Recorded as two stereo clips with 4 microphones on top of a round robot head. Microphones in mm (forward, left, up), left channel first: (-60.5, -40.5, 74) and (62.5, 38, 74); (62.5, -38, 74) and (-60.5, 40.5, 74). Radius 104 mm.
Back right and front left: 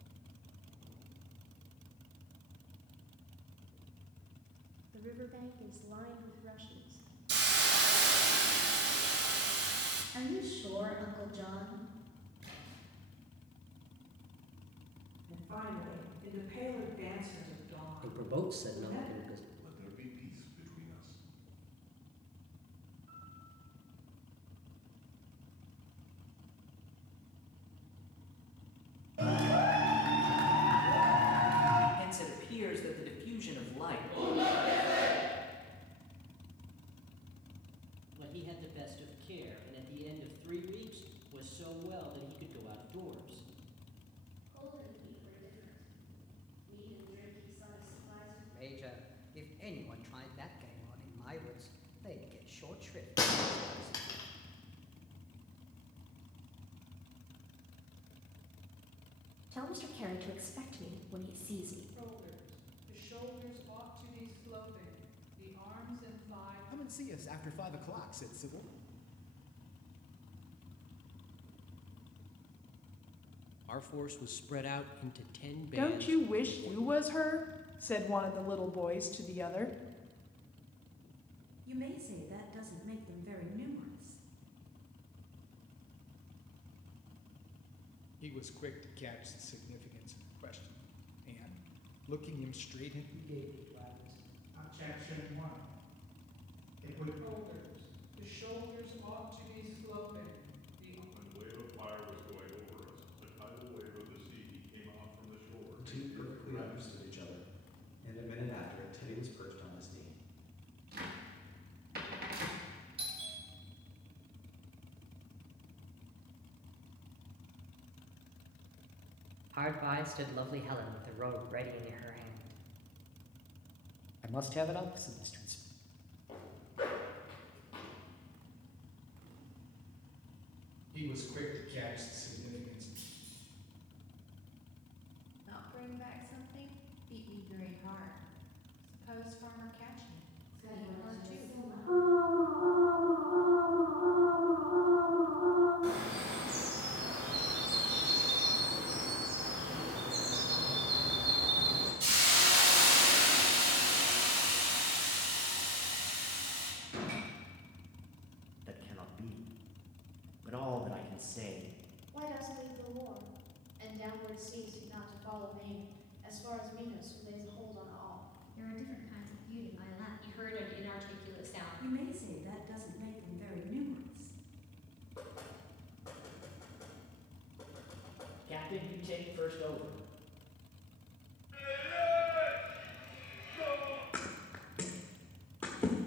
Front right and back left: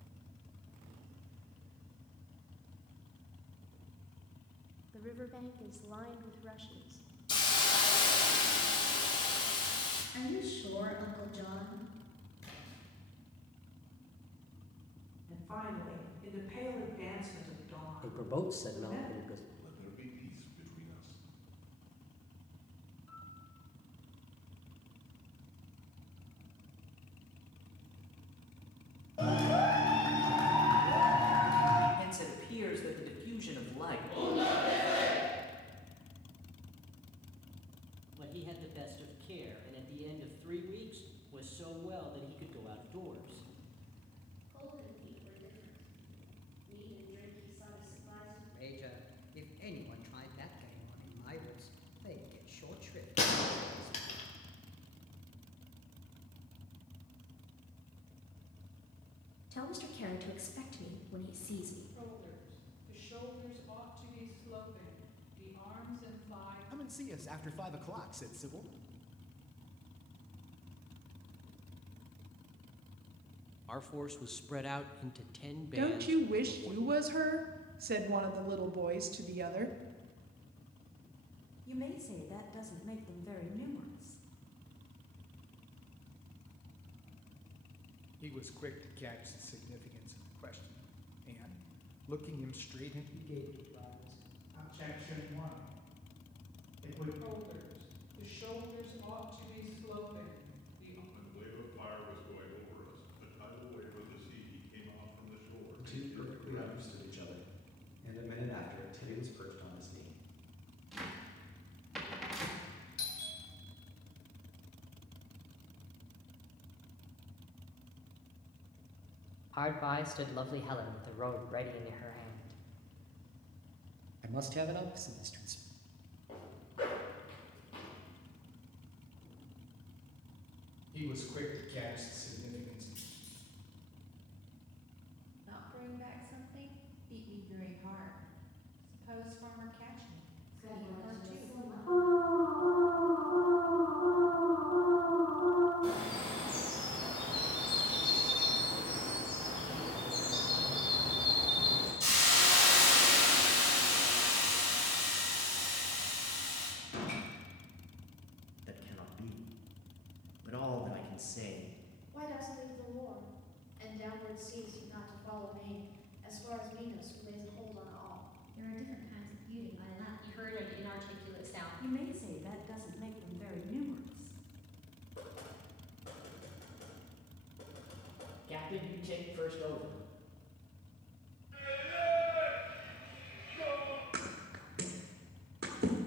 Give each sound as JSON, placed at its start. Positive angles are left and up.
{"t": 4.9, "sound": "a woman speaking", "azimuth_deg": 60, "distance_m": 0.7}
{"t": 7.3, "sound": "a hiss", "azimuth_deg": 25, "distance_m": 0.9}
{"t": 10.1, "sound": "a woman speaking", "azimuth_deg": -35, "distance_m": 3.5}
{"t": 12.4, "sound": "a splash", "azimuth_deg": 35, "distance_m": 6.0}
{"t": 15.3, "sound": "a woman speaking", "azimuth_deg": 50, "distance_m": 4.5}
{"t": 18.0, "sound": "a man speaking", "azimuth_deg": 40, "distance_m": 1.0}
{"t": 19.6, "sound": "a man speaking", "azimuth_deg": 5, "distance_m": 2.5}
{"t": 23.1, "sound": "a piano", "azimuth_deg": 40, "distance_m": 5.5}
{"t": 29.2, "sound": "a clap", "azimuth_deg": 30, "distance_m": 2.5}
{"t": 32.0, "sound": "a man speaking", "azimuth_deg": -95, "distance_m": 2.0}
{"t": 34.1, "sound": "a shout", "azimuth_deg": 15, "distance_m": 4.0}
{"t": 38.2, "sound": "a man speaking", "azimuth_deg": 70, "distance_m": 1.5}
{"t": 44.5, "sound": "a woman speaking", "azimuth_deg": 35, "distance_m": 4.0}
{"t": 48.5, "sound": "a man speaking", "azimuth_deg": -55, "distance_m": 1.2}
{"t": 53.2, "sound": "a gunshot", "azimuth_deg": -80, "distance_m": 1.3}
{"t": 59.5, "sound": "a woman speaking", "azimuth_deg": -45, "distance_m": 1.7}
{"t": 62.0, "sound": "a woman speaking", "azimuth_deg": 5, "distance_m": 3.5}
{"t": 66.7, "sound": "a man speaking", "azimuth_deg": -120, "distance_m": 1.1}
{"t": 73.7, "sound": "a man speaking", "azimuth_deg": -120, "distance_m": 0.6}
{"t": 75.8, "sound": "a woman speaking", "azimuth_deg": 135, "distance_m": 0.8}
{"t": 81.7, "sound": "a woman speaking", "azimuth_deg": 35, "distance_m": 1.7}
{"t": 88.2, "sound": "a man speaking", "azimuth_deg": -110, "distance_m": 1.1}
{"t": 93.1, "sound": "a man speaking", "azimuth_deg": 5, "distance_m": 2.0}
{"t": 94.5, "sound": "a man speaking", "azimuth_deg": 30, "distance_m": 5.0}
{"t": 97.2, "sound": "a woman speaking", "azimuth_deg": 20, "distance_m": 5.0}
{"t": 101.1, "sound": "a man speaking", "azimuth_deg": -25, "distance_m": 4.0}
{"t": 105.8, "sound": "a man speaking", "azimuth_deg": -95, "distance_m": 4.0}
{"t": 110.9, "sound": "a cupboard door", "azimuth_deg": 55, "distance_m": 1.5}
{"t": 113.0, "sound": "a doorbell", "azimuth_deg": -20, "distance_m": 2.5}
{"t": 119.5, "sound": "a man speaking", "azimuth_deg": 25, "distance_m": 1.1}
{"t": 124.2, "sound": "a man speaking", "azimuth_deg": 135, "distance_m": 0.9}
{"t": 126.3, "sound": "a zipper", "azimuth_deg": -90, "distance_m": 3.0}
{"t": 130.9, "sound": "a man speaking", "azimuth_deg": 25, "distance_m": 5.5}
{"t": 132.9, "sound": "a clunk", "azimuth_deg": 5, "distance_m": 2.5}
{"t": 135.5, "sound": "a woman speaking", "azimuth_deg": -165, "distance_m": 2.0}
{"t": 140.5, "sound": "a woman speaking", "azimuth_deg": 50, "distance_m": 5.5}
{"t": 141.9, "sound": "an alarm", "azimuth_deg": 20, "distance_m": 5.5}
{"t": 145.8, "sound": "a bird", "azimuth_deg": 25, "distance_m": 3.0}
{"t": 152.0, "sound": "a hiss", "azimuth_deg": 40, "distance_m": 6.0}
{"t": 156.8, "sound": "a door slam", "azimuth_deg": 0, "distance_m": 3.5}
{"t": 158.7, "sound": "a man speaking", "azimuth_deg": -45, "distance_m": 1.5}
{"t": 162.1, "sound": "a woman speaking", "azimuth_deg": 0, "distance_m": 5.0}
{"t": 168.6, "sound": "a woman speaking", "azimuth_deg": -170, "distance_m": 2.5}
{"t": 170.2, "sound": "a woman speaking", "azimuth_deg": -105, "distance_m": 3.5}
{"t": 171.8, "sound": "a woman speaking", "azimuth_deg": 50, "distance_m": 2.0}
{"t": 175.2, "sound": "knocking", "azimuth_deg": -80, "distance_m": 4.0}
{"t": 178.5, "sound": "a man speaking", "azimuth_deg": -90, "distance_m": 2.5}
{"t": 181.5, "sound": "singing", "azimuth_deg": -70, "distance_m": 3.5}
{"t": 184.1, "sound": "a thud", "azimuth_deg": 135, "distance_m": 1.2}